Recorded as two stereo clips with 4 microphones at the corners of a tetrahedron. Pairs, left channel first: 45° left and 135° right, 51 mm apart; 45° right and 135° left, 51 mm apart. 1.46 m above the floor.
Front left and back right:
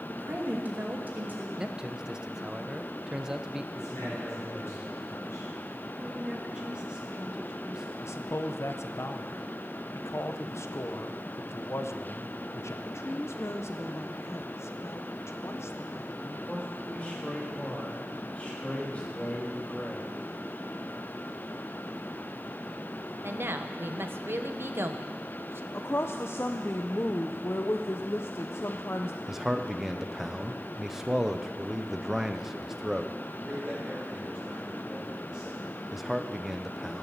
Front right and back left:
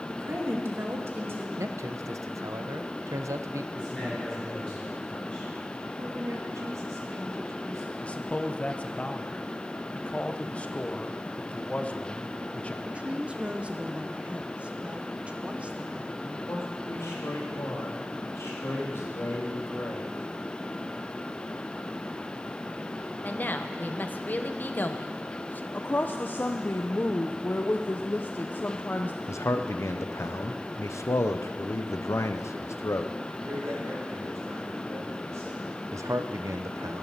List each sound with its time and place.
0.1 s a woman speaking: 170° left, 2.5 m
1.6 s a man speaking: 145° left, 0.8 m
3.7 s a man speaking: 15° left, 7 m
6.0 s a woman speaking: 150° left, 2 m
8.0 s a man speaking: 20° left, 0.9 m
12.8 s a woman speaking: 70° left, 1.1 m
16.5 s a man speaking: 20° right, 3.5 m
23.2 s a woman speaking: 100° right, 0.9 m
25.7 s a woman speaking: 5° left, 0.6 m
29.3 s a man speaking: 55° right, 0.9 m
33.2 s a man speaking: 145° left, 5 m
35.9 s a man speaking: 140° left, 0.9 m